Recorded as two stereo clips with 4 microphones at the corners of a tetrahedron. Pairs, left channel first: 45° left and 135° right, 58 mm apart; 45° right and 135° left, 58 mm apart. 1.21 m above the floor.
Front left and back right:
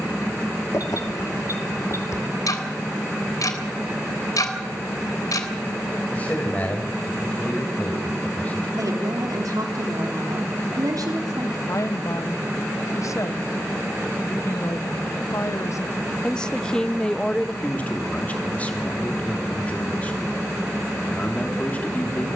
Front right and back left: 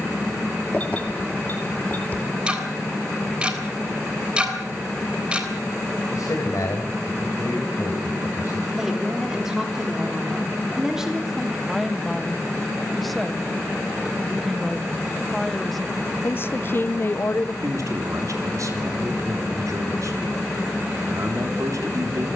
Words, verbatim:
Sitting there. Wait, go ahead and talk to her. And then she would come. I am fine. You said. Looking like fires. Once the king may order the. He was to lunch and small. On that first evening,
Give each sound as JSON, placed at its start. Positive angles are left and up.
{"t": 0.7, "sound": "keys jangling", "azimuth_deg": 15, "distance_m": 1.9}
{"t": 2.5, "sound": "ticking", "azimuth_deg": 60, "distance_m": 3.5}
{"t": 6.1, "sound": "a man speaking", "azimuth_deg": -20, "distance_m": 7.0}
{"t": 8.8, "sound": "a woman speaking", "azimuth_deg": -145, "distance_m": 4.0}
{"t": 11.7, "sound": "a woman speaking", "azimuth_deg": 45, "distance_m": 0.9}
{"t": 16.2, "sound": "a woman speaking", "azimuth_deg": -30, "distance_m": 0.6}
{"t": 17.6, "sound": "a man speaking", "azimuth_deg": 110, "distance_m": 3.5}